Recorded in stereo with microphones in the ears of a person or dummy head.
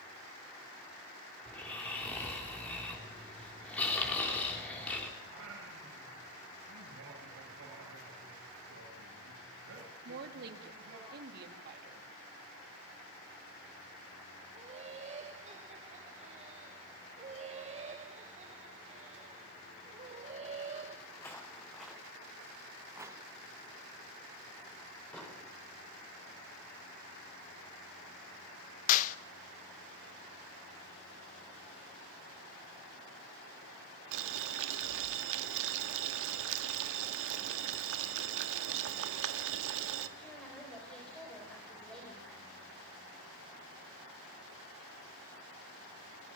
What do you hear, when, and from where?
1.4 s snoring: 10° left (ahead or behind), 3.5 m
5.2 s singing: 80° right, 10 m
10.1 s a woman speaking: 55° right (ahead or behind), 2 m
14.5 s laughter: 35° right (ahead or behind), 1.0 m
21.1 s footsteps: 15° left (ahead or behind), 2.5 m; by 23.2 s 15° right (ahead or behind), 3 m
25.1 s an explosion: 5° left (ahead or behind), 4 m
28.9 s a clap: 45° left (ahead or behind), 0.8 m
34.1 s boiling: 75° right (ahead or behind), 1.5 m
40.2 s a woman speaking: 5° left (ahead or behind), 4 m